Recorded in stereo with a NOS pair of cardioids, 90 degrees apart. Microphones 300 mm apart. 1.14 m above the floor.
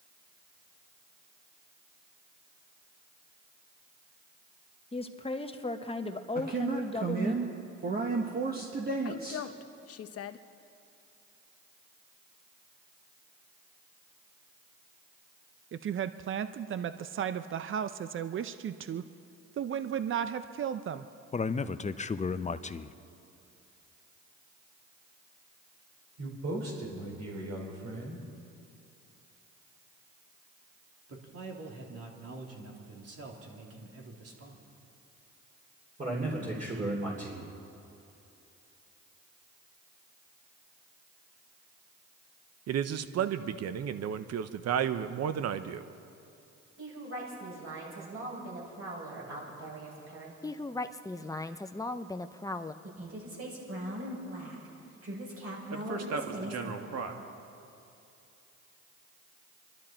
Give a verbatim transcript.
He is praised for a kind of O. Henry W. I cannot come in, for I am forced to dance. I don't, she said. If you had planted them at the side of the house as I wished you to, the wind would not have killed them. But I never take sugar in my tea. You boasted, my dear young friend. But Pliable had not knowledge enough of himself to make him ever respond. But I never take sugar in my tea. It is a splendid beginning, and no one feels the value of it more than I do. He who writes these lines has long been a prowler about the various parents. He who writes these lines has long been a prowler. He painted his face brown and black, drew his cap. At first, that was the general cry.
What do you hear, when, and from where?
4.9 s a woman speaking: 20° left, 1.1 m
6.3 s a man speaking: 30° right, 1.3 m
9.1 s a woman speaking: 50° left, 0.9 m
15.7 s a woman speaking: 40° right, 0.6 m
21.3 s a man speaking: 25° left, 0.6 m
26.2 s a man speaking: 65° right, 5 m
31.1 s a man speaking: 55° right, 3 m
36.0 s a man speaking: 25° right, 3 m
42.7 s a man speaking: 60° right, 0.9 m
46.8 s a woman speaking: 45° right, 7 m
50.4 s a woman speaking: 10° left, 0.5 m
52.8 s a woman speaking: 50° right, 6.5 m
55.7 s a man speaking: 55° right, 1.8 m